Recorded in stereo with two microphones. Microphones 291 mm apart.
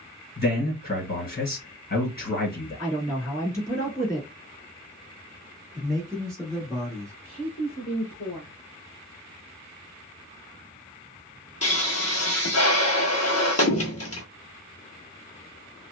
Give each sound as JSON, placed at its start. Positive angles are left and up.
{"t": 0.4, "sound": "a man speaking", "side_deg": 30, "distance_m": 1.9}
{"t": 2.8, "sound": "a woman speaking", "side_deg": 10, "distance_m": 1.3}
{"t": 5.8, "sound": "a man speaking", "side_deg": 0, "distance_m": 1.3}
{"t": 7.2, "sound": "a woman speaking", "side_deg": 35, "distance_m": 1.6}
{"t": 11.6, "sound": "a pop", "side_deg": 55, "distance_m": 0.8}